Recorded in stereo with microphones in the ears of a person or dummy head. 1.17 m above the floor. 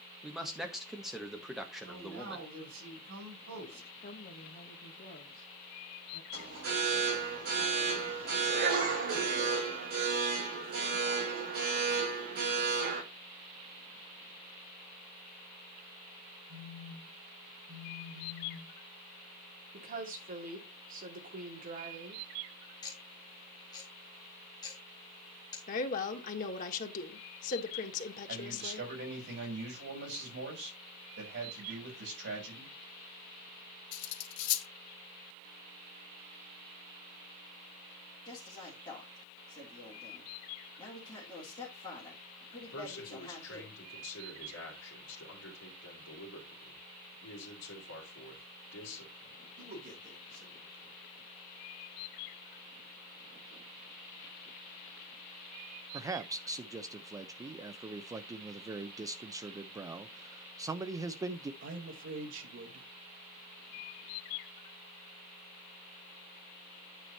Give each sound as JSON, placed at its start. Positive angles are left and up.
{"t": 0.2, "sound": "a man speaking", "side_deg": -5, "distance_m": 1.4}
{"t": 1.9, "sound": "a man speaking", "side_deg": -85, "distance_m": 4.5}
{"t": 4.0, "sound": "a woman speaking", "side_deg": 40, "distance_m": 1.6}
{"t": 6.3, "sound": "an alarm", "side_deg": -55, "distance_m": 4.5}
{"t": 16.5, "sound": "a phone buzzing", "side_deg": -45, "distance_m": 5.0}
{"t": 19.7, "sound": "a woman speaking", "side_deg": -45, "distance_m": 2.5}
{"t": 22.8, "sound": "ticking", "side_deg": 15, "distance_m": 1.7}
{"t": 25.7, "sound": "a woman speaking", "side_deg": 50, "distance_m": 1.6}
{"t": 28.3, "sound": "a man speaking", "side_deg": -60, "distance_m": 6.5}
{"t": 33.9, "sound": "cutlery clinking", "side_deg": 75, "distance_m": 1.4}
{"t": 38.2, "sound": "a man speaking", "side_deg": 25, "distance_m": 3.0}
{"t": 42.6, "sound": "a man speaking", "side_deg": 60, "distance_m": 3.0}
{"t": 49.6, "sound": "a man speaking", "side_deg": -50, "distance_m": 6.5}
{"t": 55.9, "sound": "a man speaking", "side_deg": -20, "distance_m": 0.6}
{"t": 61.6, "sound": "a man speaking", "side_deg": -70, "distance_m": 1.7}